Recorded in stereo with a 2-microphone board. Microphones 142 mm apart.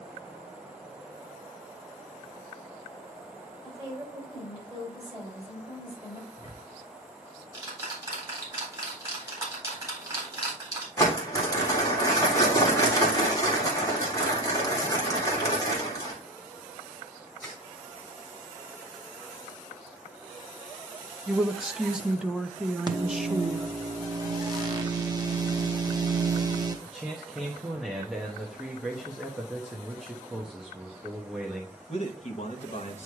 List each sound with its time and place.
3.6 s a woman speaking: 10° right (ahead or behind), 5 m
6.4 s ticking: 25° right (ahead or behind), 3.5 m
11.0 s crumpling: 25° left (ahead or behind), 2 m
17.4 s crushing: 10° left (ahead or behind), 3.5 m
21.3 s a woman speaking: 5° right (ahead or behind), 0.5 m
22.9 s a microwave: 30° right (ahead or behind), 0.8 m
26.9 s a man speaking: 5° right (ahead or behind), 0.9 m
31.9 s a man speaking: 50° left (ahead or behind), 1.1 m